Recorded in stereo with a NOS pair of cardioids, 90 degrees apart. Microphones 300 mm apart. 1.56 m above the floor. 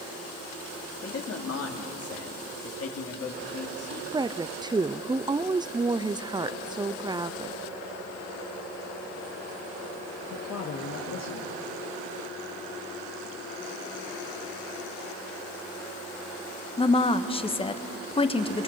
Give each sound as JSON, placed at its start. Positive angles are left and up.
{"t": 1.0, "sound": "a man speaking", "azimuth_deg": 50, "distance_m": 3.5}
{"t": 4.1, "sound": "a woman speaking", "azimuth_deg": -15, "distance_m": 0.6}
{"t": 10.3, "sound": "a man speaking", "azimuth_deg": 60, "distance_m": 2.0}
{"t": 16.8, "sound": "a woman speaking", "azimuth_deg": 20, "distance_m": 1.4}